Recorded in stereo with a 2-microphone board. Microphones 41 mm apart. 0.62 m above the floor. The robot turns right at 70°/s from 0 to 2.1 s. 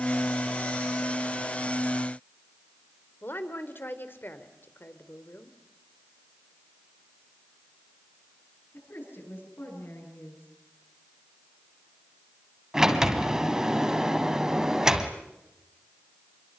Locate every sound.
3.2 s a woman speaking: 60° left (ahead or behind), 2.5 m
8.7 s a woman speaking: 75° left (ahead or behind), 9.5 m
12.7 s a sliding door: 15° right (ahead or behind), 1.9 m